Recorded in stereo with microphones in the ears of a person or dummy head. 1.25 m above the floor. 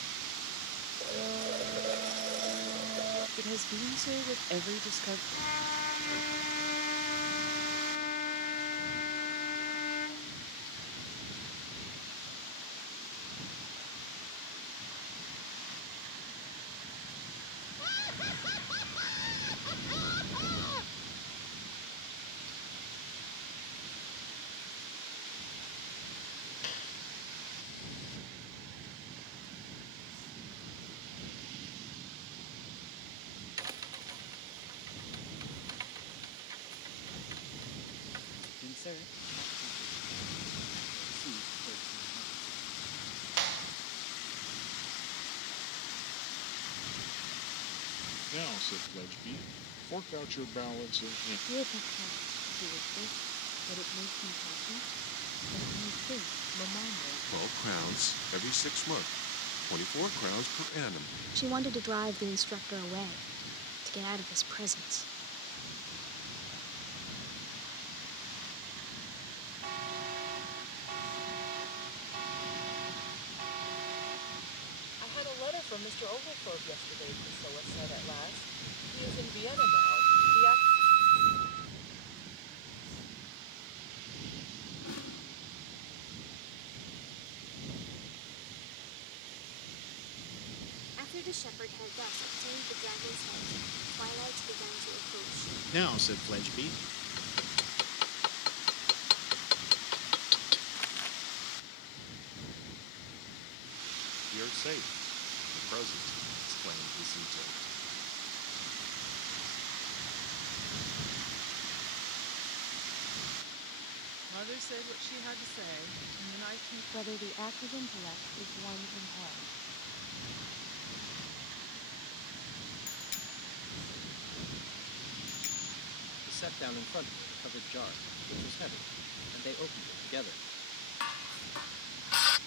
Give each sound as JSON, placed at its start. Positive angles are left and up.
{"t": 1.0, "sound": "a blender", "side_deg": -35}
{"t": 3.4, "sound": "a woman speaking", "side_deg": -45}
{"t": 5.3, "sound": "a violin", "side_deg": 40}
{"t": 17.8, "sound": "laughter", "side_deg": 15}
{"t": 26.6, "sound": "a clap", "side_deg": 40}
{"t": 33.6, "sound": "a crack", "side_deg": -15}
{"t": 38.6, "sound": "a man speaking", "side_deg": 35}
{"t": 43.4, "sound": "a clap", "side_deg": -55}
{"t": 48.3, "sound": "a man speaking", "side_deg": 30}
{"t": 51.5, "sound": "a woman speaking", "side_deg": 30}
{"t": 57.3, "sound": "a man speaking", "side_deg": 65}
{"t": 61.4, "sound": "a woman speaking", "side_deg": -20}
{"t": 69.6, "sound": "a buzzer", "side_deg": -45}
{"t": 75.0, "sound": "a woman speaking", "side_deg": 25}
{"t": 79.6, "sound": "a flute", "side_deg": -40}
{"t": 84.8, "sound": "an explosion", "side_deg": 80}
{"t": 91.0, "sound": "a woman speaking", "side_deg": -60}
{"t": 95.7, "sound": "a man speaking", "side_deg": 65}
{"t": 97.2, "sound": "hammering", "side_deg": 65}
{"t": 100.8, "sound": "crumpling", "side_deg": 10}
{"t": 104.3, "sound": "a man speaking", "side_deg": -75}
{"t": 114.3, "sound": "a woman speaking", "side_deg": -55}
{"t": 116.9, "sound": "a woman speaking", "side_deg": 20}
{"t": 122.9, "sound": "a bicycle bell", "side_deg": 60}
{"t": 126.3, "sound": "a man speaking", "side_deg": 65}
{"t": 131.0, "sound": "dishes clattering", "side_deg": 70}